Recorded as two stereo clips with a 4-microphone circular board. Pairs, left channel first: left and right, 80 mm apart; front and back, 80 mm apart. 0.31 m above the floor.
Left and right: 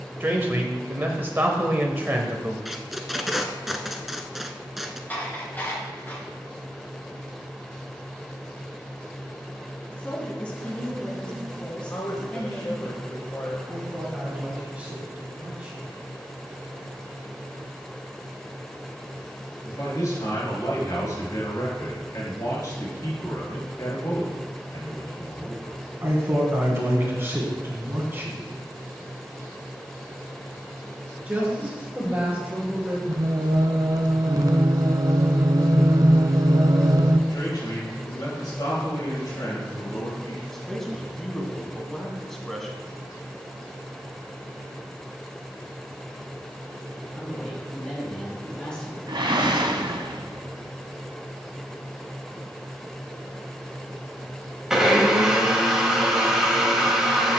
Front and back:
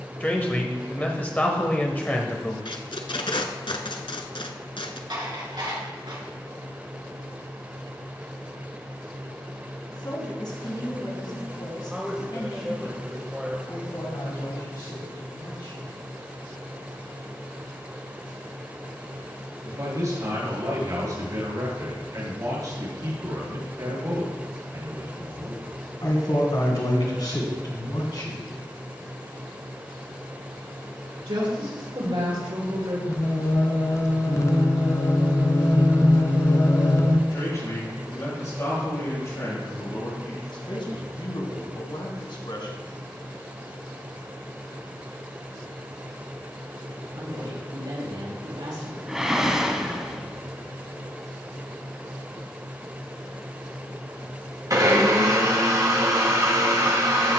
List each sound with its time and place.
0.2 s a man speaking: 50° right, 1.0 m
2.6 s tape being pulled: 5° right, 0.9 m
5.1 s dishes clattering: 155° left, 3.5 m
9.9 s a woman speaking: 15° left, 3 m
11.9 s a man speaking: 105° left, 1.3 m
13.7 s a man speaking: 20° right, 3.5 m
19.6 s a man speaking: 135° left, 4.5 m
26.0 s a man speaking: 30° right, 2.5 m
31.3 s a woman speaking: 165° right, 4 m
33.1 s singing: 50° right, 0.7 m
37.3 s a man speaking: 40° left, 5 m
40.5 s a man speaking: 5° left, 2 m
47.1 s a man speaking: 170° left, 4 m
49.1 s a whoosh: 100° right, 0.9 m
54.7 s a blender: 170° right, 1.9 m